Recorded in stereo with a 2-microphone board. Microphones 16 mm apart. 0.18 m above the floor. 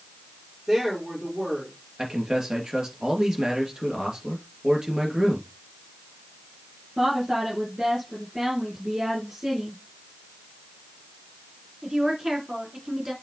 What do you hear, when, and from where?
0.7 s a woman speaking: 40° right (ahead or behind), 5 m
2.0 s a man speaking: 45° right (ahead or behind), 2.5 m
7.0 s a woman speaking: 60° right (ahead or behind), 4 m
11.8 s a woman speaking: 55° right (ahead or behind), 2.5 m